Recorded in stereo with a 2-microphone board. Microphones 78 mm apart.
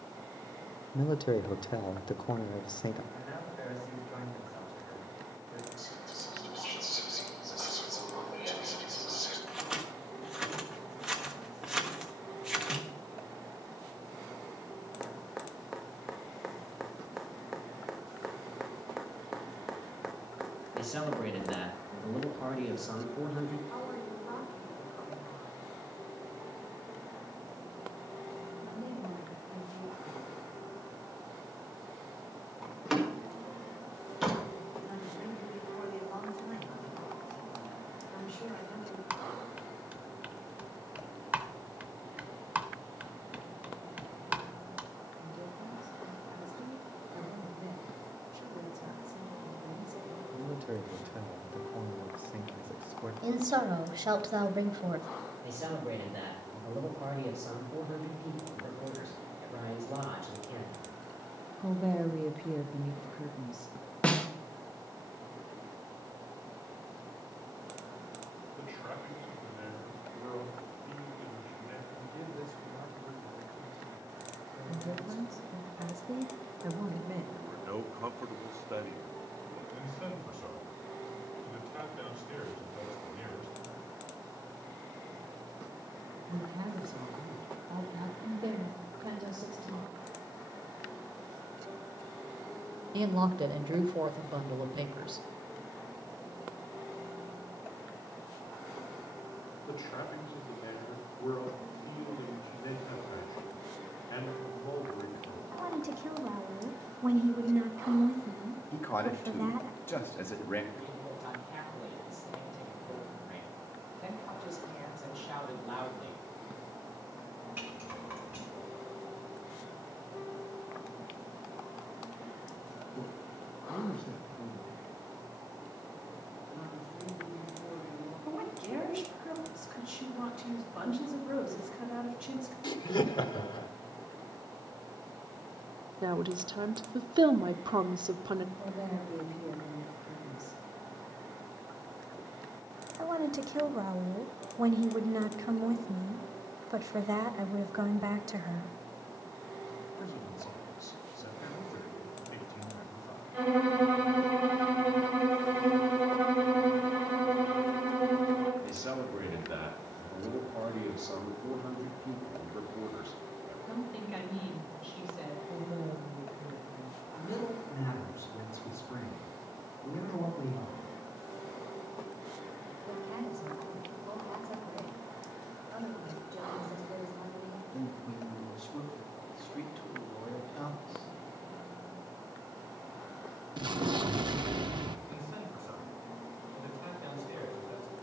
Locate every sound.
0.9 s a man speaking: 75° left (ahead or behind), 0.5 m
3.1 s a man speaking: 5° right (ahead or behind), 5.5 m
5.8 s whispering: 5° right (ahead or behind), 5.5 m
9.5 s scissors: 10° right (ahead or behind), 1.3 m
15.0 s dripping: 5° right (ahead or behind), 0.8 m
20.7 s a man speaking: centre (ahead or behind), 1.8 m
23.7 s a woman speaking: 15° left (ahead or behind), 5.5 m
28.6 s a woman speaking: 75° right (ahead or behind), 2.5 m
32.6 s a door slam: 10° right (ahead or behind), 2.5 m
34.8 s a man speaking: 5° left (ahead or behind), 6.5 m
39.1 s typing on a keyboard: 20° right (ahead or behind), 0.7 m
45.2 s a woman speaking: 55° right (ahead or behind), 1.6 m
50.3 s a man speaking: 20° right (ahead or behind), 1.1 m
53.2 s a woman speaking: 60° right (ahead or behind), 0.9 m
55.4 s a man speaking: 35° right (ahead or behind), 5 m
61.6 s a woman speaking: 10° right (ahead or behind), 0.8 m
64.0 s a snare drum: 15° left (ahead or behind), 1.0 m
68.6 s a man speaking: 25° right (ahead or behind), 3.5 m
72.0 s a man speaking: 55° right (ahead or behind), 3.5 m
74.7 s a woman speaking: 40° right (ahead or behind), 0.9 m
77.3 s a man speaking: 40° right (ahead or behind), 0.6 m
79.7 s a man speaking: 20° right (ahead or behind), 3.5 m
86.3 s a woman speaking: 75° right (ahead or behind), 2 m
88.2 s a woman speaking: 70° right (ahead or behind), 2 m
92.9 s a woman speaking: 75° right (ahead or behind), 1.0 m
99.7 s a man speaking: 60° left (ahead or behind), 2.5 m
105.5 s a woman speaking: 40° right (ahead or behind), 1.3 m
108.7 s a man speaking: 30° left (ahead or behind), 1.4 m
110.7 s a man speaking: 5° right (ahead or behind), 7.5 m
117.6 s a rattle: 30° right (ahead or behind), 3 m
122.9 s a man speaking: 15° left (ahead or behind), 1.2 m
126.5 s a man speaking: 5° right (ahead or behind), 3.5 m
128.2 s a woman speaking: 15° right (ahead or behind), 3.5 m
132.6 s laughter: 80° left, 1.0 m
136.0 s a woman speaking: 75° right (ahead or behind), 0.5 m
138.6 s a woman speaking: 50° right (ahead or behind), 3 m
143.0 s a woman speaking: 45° right (ahead or behind), 0.7 m
150.0 s a man speaking: 45° left (ahead or behind), 1.6 m
153.3 s a violin: 30° right (ahead or behind), 2.5 m
158.6 s a man speaking: 50° right (ahead or behind), 2 m
163.7 s a woman speaking: 15° right (ahead or behind), 5 m
165.4 s a woman speaking: 80° right, 1.5 m
167.1 s a man speaking: 35° left (ahead or behind), 4 m
172.8 s a woman speaking: 50° right (ahead or behind), 5 m
177.7 s a man speaking: 5° left (ahead or behind), 3.5 m
183.6 s an explosion: 80° right, 0.5 m
185.1 s a man speaking: 40° right (ahead or behind), 5.5 m